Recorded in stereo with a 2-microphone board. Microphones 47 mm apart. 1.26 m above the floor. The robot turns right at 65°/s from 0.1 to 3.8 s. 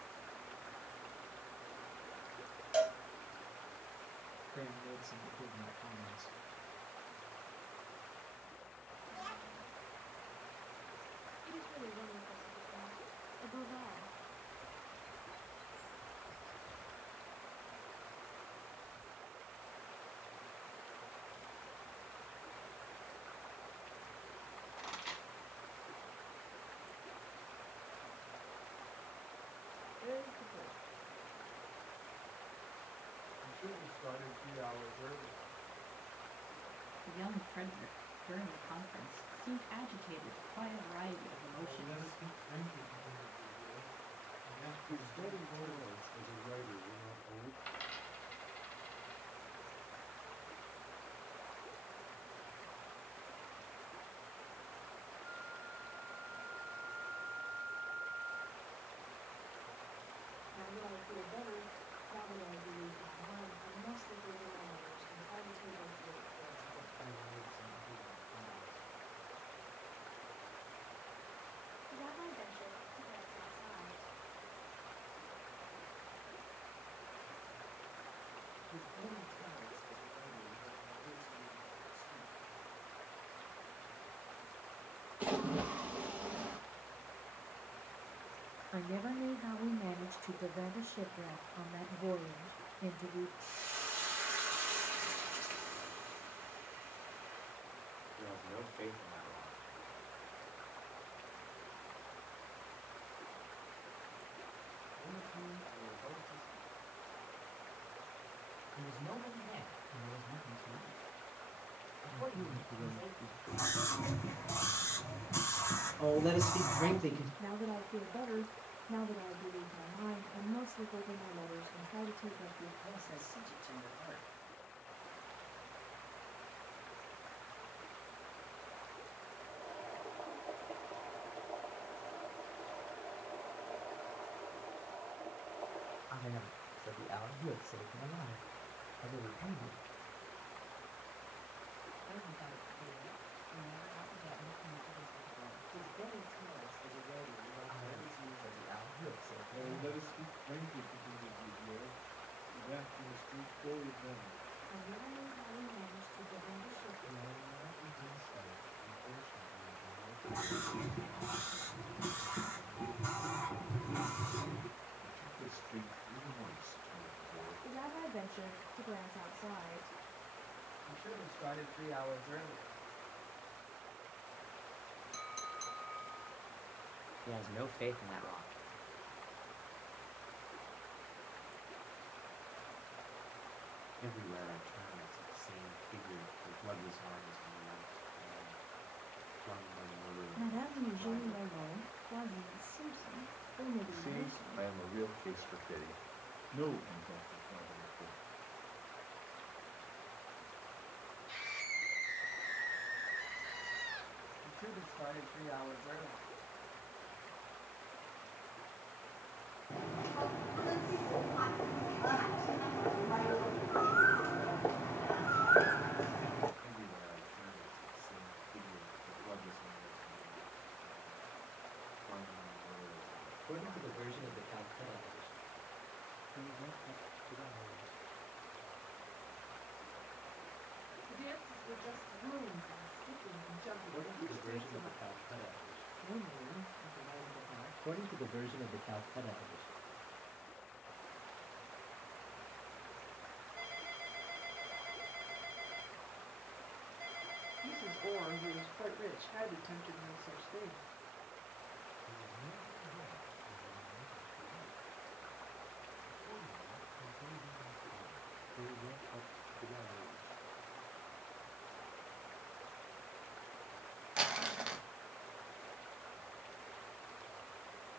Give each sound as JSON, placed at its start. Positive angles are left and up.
{"t": 2.7, "sound": "a cowbell", "side_deg": -25, "distance_m": 1.0}
{"t": 4.5, "sound": "a man speaking", "side_deg": -5, "distance_m": 1.5}
{"t": 9.1, "sound": "a child speaking", "side_deg": -10, "distance_m": 1.6}
{"t": 11.5, "sound": "a woman speaking", "side_deg": -15, "distance_m": 0.8}
{"t": 14.4, "sound": "a bird", "side_deg": 0, "distance_m": 0.6}
{"t": 24.8, "sound": "a pop", "side_deg": -10, "distance_m": 2.5}
{"t": 30.0, "sound": "a woman speaking", "side_deg": -40, "distance_m": 0.8}
{"t": 33.4, "sound": "a man speaking", "side_deg": -40, "distance_m": 2.5}
{"t": 37.1, "sound": "a woman speaking", "side_deg": -35, "distance_m": 1.3}
{"t": 41.6, "sound": "a man speaking", "side_deg": 50, "distance_m": 1.5}
{"t": 44.9, "sound": "a man speaking", "side_deg": 45, "distance_m": 0.7}
{"t": 47.6, "sound": "a dropped coin", "side_deg": 25, "distance_m": 0.9}
{"t": 55.2, "sound": "a flute", "side_deg": -40, "distance_m": 2.0}
{"t": 60.5, "sound": "a woman speaking", "side_deg": 0, "distance_m": 1.5}
{"t": 67.0, "sound": "a man speaking", "side_deg": 45, "distance_m": 1.0}
{"t": 71.9, "sound": "a woman speaking", "side_deg": -30, "distance_m": 1.7}
{"t": 78.7, "sound": "a man speaking", "side_deg": -55, "distance_m": 1.9}
{"t": 85.2, "sound": "a splash", "side_deg": -30, "distance_m": 0.6}
{"t": 88.7, "sound": "a woman speaking", "side_deg": -65, "distance_m": 0.7}
{"t": 93.4, "sound": "frying", "side_deg": -45, "distance_m": 2.5}
{"t": 98.2, "sound": "a man speaking", "side_deg": -45, "distance_m": 1.8}
{"t": 105.0, "sound": "a man speaking", "side_deg": -15, "distance_m": 1.7}
{"t": 108.8, "sound": "a man speaking", "side_deg": -45, "distance_m": 2.5}
{"t": 112.1, "sound": "a man speaking", "side_deg": -30, "distance_m": 1.2}
{"t": 113.5, "sound": "a scream", "side_deg": 70, "distance_m": 0.7}
{"t": 116.0, "sound": "a man speaking", "side_deg": -15, "distance_m": 2.5}
{"t": 117.4, "sound": "a woman speaking", "side_deg": -50, "distance_m": 0.9}
{"t": 122.8, "sound": "a man speaking", "side_deg": -35, "distance_m": 1.7}
{"t": 129.4, "sound": "boiling", "side_deg": -35, "distance_m": 1.6}
{"t": 136.1, "sound": "a man speaking", "side_deg": 60, "distance_m": 0.7}
{"t": 142.1, "sound": "a woman speaking", "side_deg": -30, "distance_m": 2.5}
{"t": 145.7, "sound": "a man speaking", "side_deg": -65, "distance_m": 1.1}
{"t": 147.7, "sound": "a man speaking", "side_deg": -65, "distance_m": 1.1}
{"t": 149.5, "sound": "a man speaking", "side_deg": -50, "distance_m": 1.2}
{"t": 154.7, "sound": "a woman speaking", "side_deg": -60, "distance_m": 0.9}
{"t": 157.0, "sound": "a man speaking", "side_deg": -45, "distance_m": 2.0}
{"t": 160.2, "sound": "a scream", "side_deg": 50, "distance_m": 0.9}
{"t": 165.0, "sound": "a man speaking", "side_deg": -50, "distance_m": 2.0}
{"t": 167.6, "sound": "a woman speaking", "side_deg": -45, "distance_m": 0.7}
{"t": 170.9, "sound": "a man speaking", "side_deg": -40, "distance_m": 2.5}
{"t": 175.1, "sound": "a clink", "side_deg": 5, "distance_m": 0.6}
{"t": 177.3, "sound": "a man speaking", "side_deg": 20, "distance_m": 0.6}
{"t": 184.0, "sound": "a man speaking", "side_deg": -20, "distance_m": 1.0}
{"t": 190.4, "sound": "a woman speaking", "side_deg": -40, "distance_m": 0.6}
{"t": 193.8, "sound": "a man speaking", "side_deg": -75, "distance_m": 0.8}
{"t": 196.5, "sound": "a man speaking", "side_deg": -30, "distance_m": 0.6}
{"t": 201.3, "sound": "a scream", "side_deg": -15, "distance_m": 2.0}
{"t": 204.4, "sound": "a man speaking", "side_deg": 60, "distance_m": 1.1}
{"t": 209.7, "sound": "a bird", "side_deg": 60, "distance_m": 0.5}
{"t": 216.6, "sound": "a man speaking", "side_deg": -45, "distance_m": 2.0}
{"t": 223.4, "sound": "a man speaking", "side_deg": -40, "distance_m": 2.0}
{"t": 226.3, "sound": "a man speaking", "side_deg": 40, "distance_m": 0.6}
{"t": 231.1, "sound": "a woman speaking", "side_deg": -35, "distance_m": 0.9}
{"t": 233.9, "sound": "a man speaking", "side_deg": 25, "distance_m": 0.9}
{"t": 236.0, "sound": "a woman speaking", "side_deg": -35, "distance_m": 0.6}
{"t": 237.8, "sound": "a man speaking", "side_deg": -30, "distance_m": 0.6}
{"t": 243.6, "sound": "a ringtone", "side_deg": -25, "distance_m": 2.0}
{"t": 247.6, "sound": "a woman speaking", "side_deg": -35, "distance_m": 0.9}
{"t": 252.1, "sound": "a man speaking", "side_deg": -40, "distance_m": 2.5}
{"t": 258.6, "sound": "a man speaking", "side_deg": -60, "distance_m": 0.7}
{"t": 264.2, "sound": "crumpling", "side_deg": -20, "distance_m": 0.5}